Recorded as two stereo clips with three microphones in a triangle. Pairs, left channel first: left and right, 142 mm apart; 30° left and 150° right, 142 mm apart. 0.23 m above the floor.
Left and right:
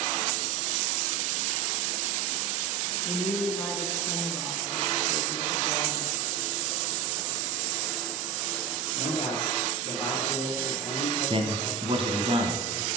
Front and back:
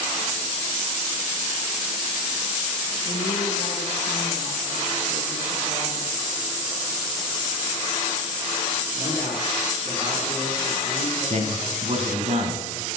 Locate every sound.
3.0 s a woman speaking: 20° left, 2.5 m
8.9 s a man speaking: 125° left, 4.5 m
11.3 s a man speaking: 130° right, 1.9 m